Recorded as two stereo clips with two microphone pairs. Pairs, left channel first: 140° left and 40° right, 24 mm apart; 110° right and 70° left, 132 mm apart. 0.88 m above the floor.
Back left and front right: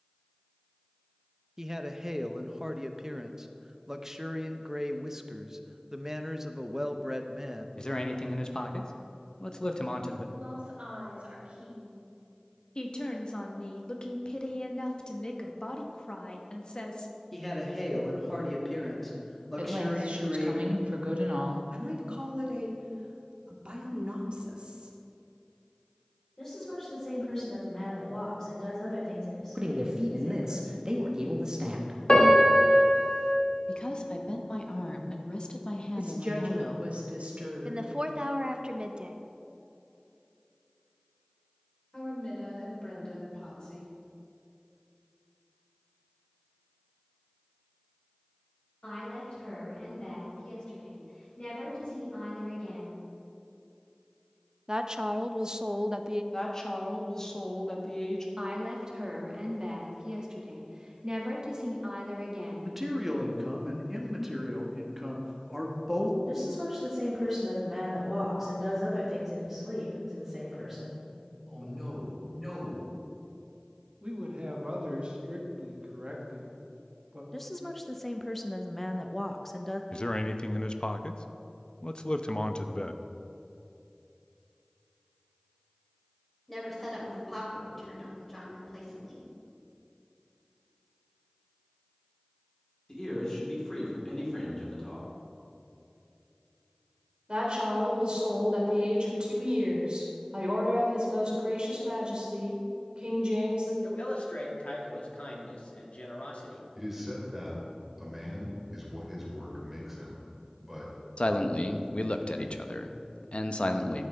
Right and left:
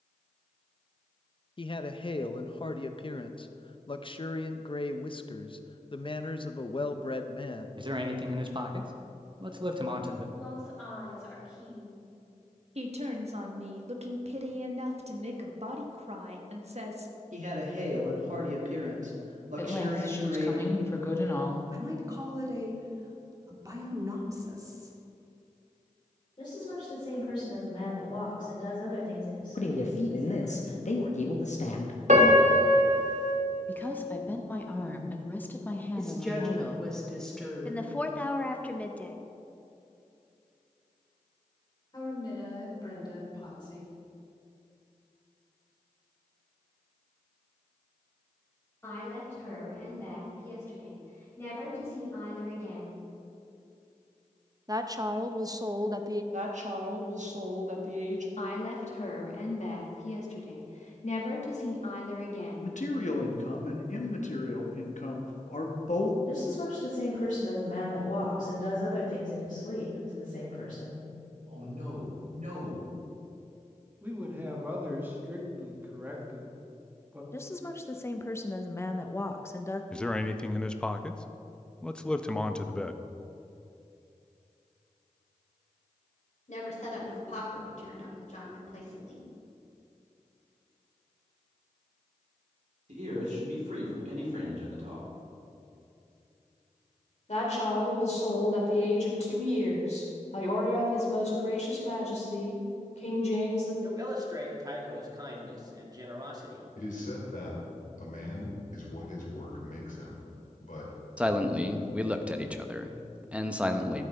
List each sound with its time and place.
1.6 s a man speaking: 95° right, 0.5 m
7.8 s a man speaking: 105° left, 0.8 m
10.3 s a woman speaking: 35° right, 3 m
12.8 s a woman speaking: 100° left, 1.2 m
17.3 s a man speaking: 65° left, 1.9 m
19.6 s a woman speaking: 40° right, 1.4 m
21.7 s a woman speaking: 5° left, 1.6 m
26.4 s a woman speaking: 155° right, 3.5 m
29.6 s a man speaking: 90° right, 0.9 m
32.1 s a piano: 90° left, 1.5 m
33.7 s a woman speaking: straight behind, 1.0 m
36.0 s a woman speaking: 25° right, 2.5 m
37.6 s a woman speaking: 40° right, 0.8 m
41.9 s a woman speaking: 165° right, 3.5 m
48.8 s a woman speaking: straight behind, 4 m
54.7 s a woman speaking: 15° left, 0.6 m
56.3 s a woman speaking: 80° left, 1.5 m
58.4 s a woman speaking: 90° right, 1.7 m
62.6 s a man speaking: 115° right, 1.2 m
66.3 s a woman speaking: 115° right, 2.0 m
71.5 s a man speaking: 50° left, 3.5 m
74.0 s a man speaking: straight ahead, 1.7 m
77.3 s a woman speaking: 150° right, 0.6 m
79.9 s a man speaking: 175° left, 0.5 m
86.5 s a woman speaking: 135° right, 3.5 m
92.9 s a man speaking: 85° left, 3.5 m
97.3 s a woman speaking: 80° right, 3 m
103.8 s a man speaking: 130° left, 1.8 m
106.8 s a man speaking: 115° right, 2.5 m
111.2 s a man speaking: 155° left, 0.6 m